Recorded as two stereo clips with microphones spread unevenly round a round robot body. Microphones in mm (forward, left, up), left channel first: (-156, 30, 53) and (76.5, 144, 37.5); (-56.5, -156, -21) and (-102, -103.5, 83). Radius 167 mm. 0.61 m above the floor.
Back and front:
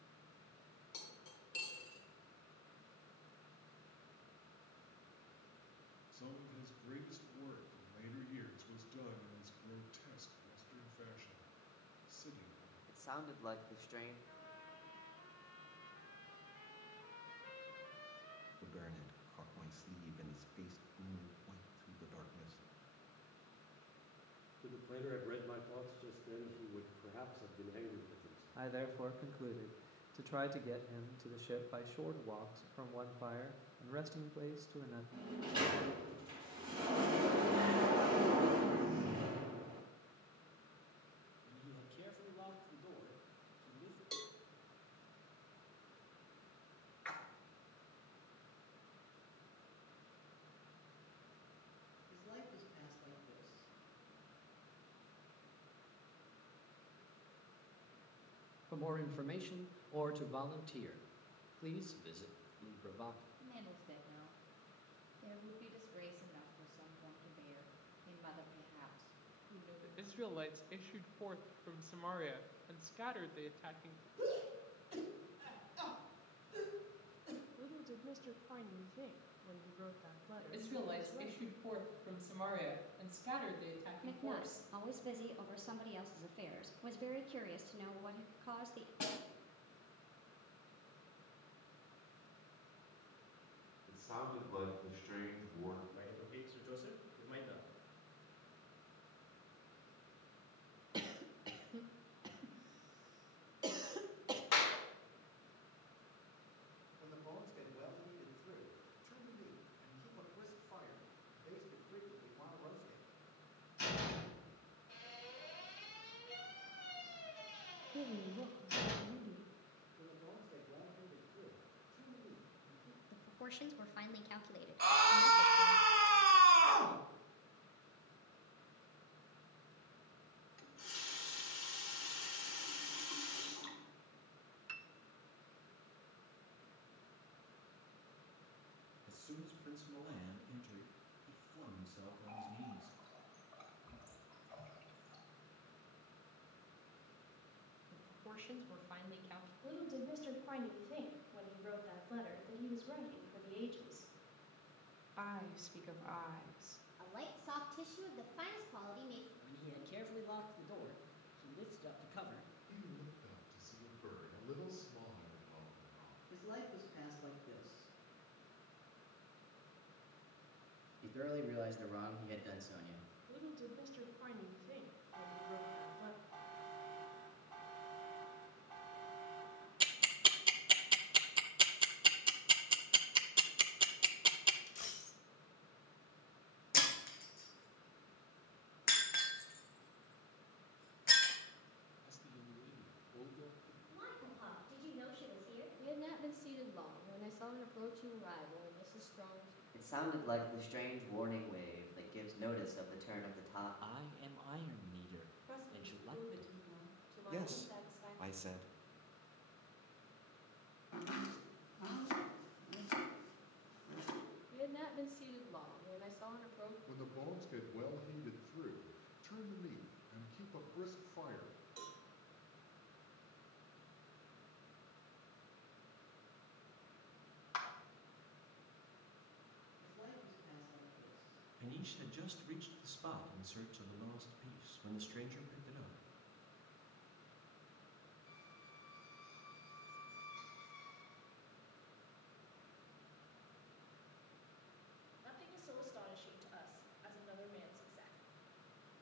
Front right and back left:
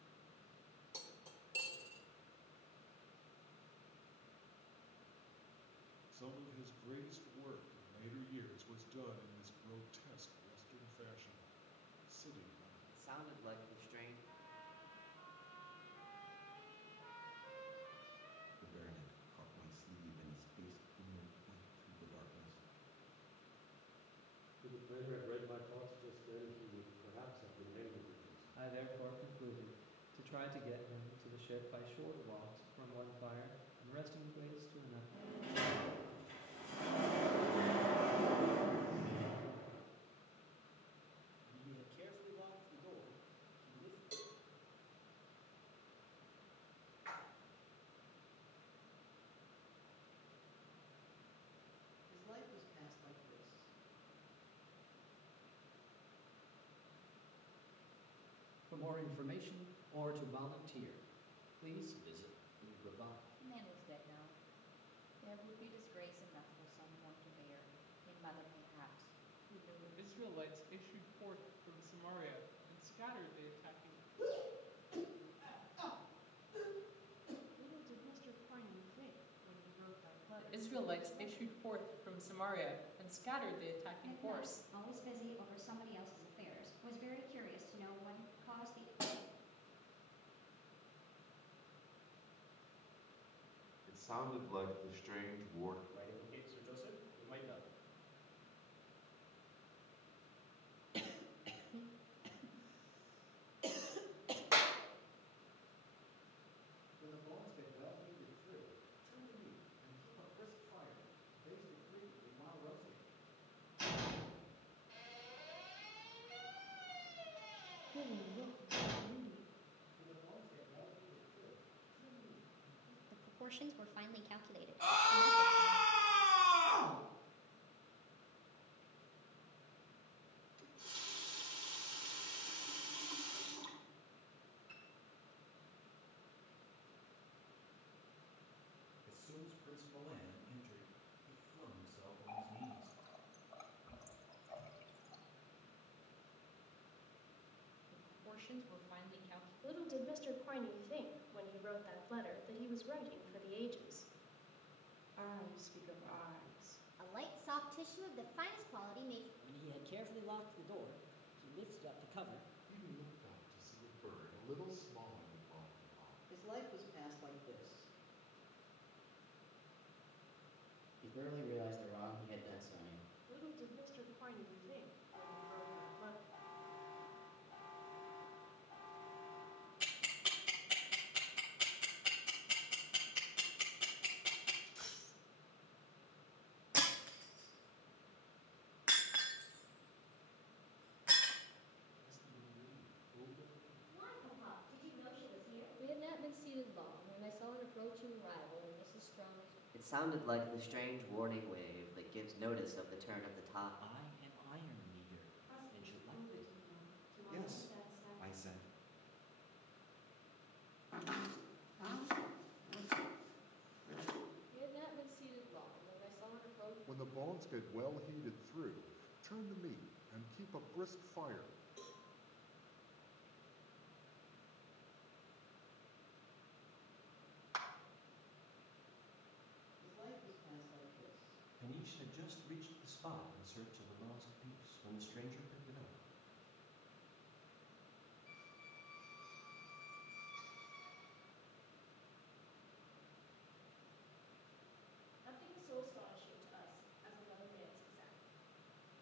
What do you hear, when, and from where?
0.9 s cutlery clinking: 160° right, 1.8 m
6.1 s a man speaking: 145° right, 1.0 m
12.9 s a man speaking: 130° left, 0.8 m
14.3 s a trumpet: 150° left, 2 m
18.6 s a man speaking: 105° left, 0.9 m
24.6 s a man speaking: 125° left, 1.1 m
28.6 s a man speaking: 85° left, 0.6 m
35.1 s a sliding door: 95° left, 1.9 m
41.4 s a man speaking: 150° left, 1.3 m
44.1 s a cowbell: 110° left, 1.2 m
47.0 s a splash: 120° left, 2 m
52.1 s a man speaking: 160° left, 4 m
58.7 s a man speaking: 115° left, 0.9 m
63.4 s a woman speaking: 10° right, 0.7 m
69.8 s a woman speaking: 105° left, 0.6 m
74.2 s a shout: 90° left, 4.5 m
77.6 s a woman speaking: 75° left, 0.7 m
80.4 s a woman speaking: 40° right, 1.3 m
84.0 s a woman speaking: 85° left, 0.9 m
89.0 s a snare drum: 150° right, 3 m
93.9 s a man speaking: 120° right, 1.8 m
95.9 s a man speaking: 170° left, 3.5 m
100.9 s a cough: 15° left, 0.6 m
104.5 s a clap: 150° right, 1.7 m
107.0 s a man speaking: 125° left, 4 m
113.8 s a door slam: 160° left, 3.5 m
117.9 s a woman speaking: 15° right, 0.8 m
120.0 s a man speaking: 95° left, 2 m
123.1 s a woman speaking: 170° right, 0.7 m
124.8 s a scream: 75° left, 2.5 m
130.6 s a running tap: 170° left, 1.4 m
134.7 s a piano: 45° left, 0.5 m
139.1 s a man speaking: 85° left, 4 m
142.3 s a running tap: 60° right, 1.5 m
147.9 s a woman speaking: 95° left, 1.0 m
149.6 s a woman speaking: 60° right, 1.5 m
155.2 s a woman speaking: 105° left, 1.1 m
157.0 s a woman speaking: 60° right, 0.8 m
159.4 s a man speaking: 140° right, 1.0 m
162.7 s a man speaking: 170° left, 1.7 m
166.3 s a man speaking: straight behind, 2.5 m
171.0 s a man speaking: 50° left, 1.6 m
173.3 s a woman speaking: straight ahead, 0.9 m
175.1 s a buzzer: 15° left, 0.9 m
179.8 s ticking: 100° left, 0.5 m
184.7 s a dropped coin: 155° left, 0.5 m
186.7 s breaking glass: 155° left, 1.6 m
192.0 s a man speaking: 140° left, 1.0 m
193.9 s a woman speaking: 100° left, 2.5 m
195.8 s a woman speaking: 55° right, 0.9 m
199.7 s a man speaking: 85° right, 1.2 m
203.8 s a man speaking: 55° left, 0.6 m
205.5 s a woman speaking: 110° left, 2.5 m
207.3 s a man speaking: 80° left, 0.8 m
210.9 s chopping: 155° right, 1.7 m
214.5 s a woman speaking: 120° left, 1.4 m
216.9 s a man speaking: 110° right, 0.9 m
221.8 s a cowbell: 65° left, 1.6 m
227.5 s a clap: 155° right, 1.4 m
229.8 s a man speaking: 165° right, 4.5 m
231.6 s a man speaking: 20° left, 1.0 m
238.3 s a squeak: 160° right, 0.8 m
245.2 s a woman speaking: 115° left, 3.5 m